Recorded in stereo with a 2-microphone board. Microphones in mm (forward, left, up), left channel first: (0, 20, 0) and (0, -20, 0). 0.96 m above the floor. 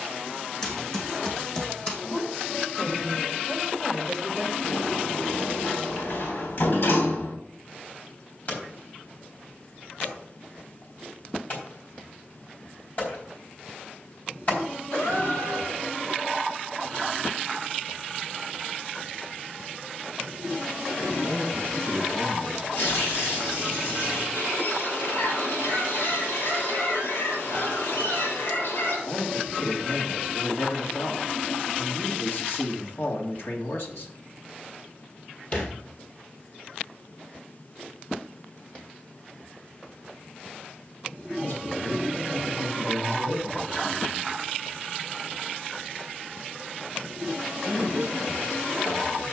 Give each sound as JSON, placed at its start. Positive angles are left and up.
{"t": 0.6, "sound": "running footsteps", "side_deg": 10, "distance_m": 3.0}
{"t": 2.0, "sound": "a woman speaking", "side_deg": 15, "distance_m": 1.6}
{"t": 4.6, "sound": "a sliding door", "side_deg": 65, "distance_m": 2.5}
{"t": 8.5, "sound": "hammering", "side_deg": 45, "distance_m": 4.0}
{"t": 14.9, "sound": "a gasp", "side_deg": 75, "distance_m": 2.5}
{"t": 21.2, "sound": "a man speaking", "side_deg": -5, "distance_m": 1.5}
{"t": 22.8, "sound": "tearing paper", "side_deg": 75, "distance_m": 6.0}
{"t": 24.4, "sound": "a bird", "side_deg": 70, "distance_m": 6.0}
{"t": 29.1, "sound": "a man speaking", "side_deg": 65, "distance_m": 2.0}
{"t": 35.5, "sound": "a thud", "side_deg": 25, "distance_m": 2.5}
{"t": 41.4, "sound": "a man speaking", "side_deg": 70, "distance_m": 3.5}
{"t": 47.6, "sound": "a man speaking", "side_deg": 85, "distance_m": 5.5}